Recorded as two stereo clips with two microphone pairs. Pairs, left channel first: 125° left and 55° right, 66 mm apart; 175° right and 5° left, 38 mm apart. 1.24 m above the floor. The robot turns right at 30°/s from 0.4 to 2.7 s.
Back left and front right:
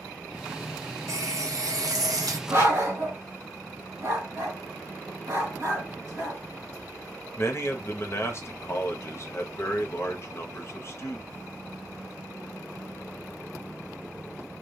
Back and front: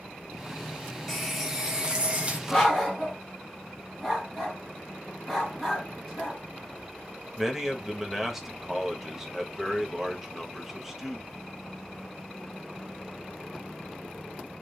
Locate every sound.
1.1 s a running tap: 80° right, 0.6 m; by 2.4 s 45° right, 0.6 m
2.5 s a dog barking: 90° right, 1.7 m; by 6.4 s 85° right, 1.7 m
7.4 s a man speaking: 90° left, 0.6 m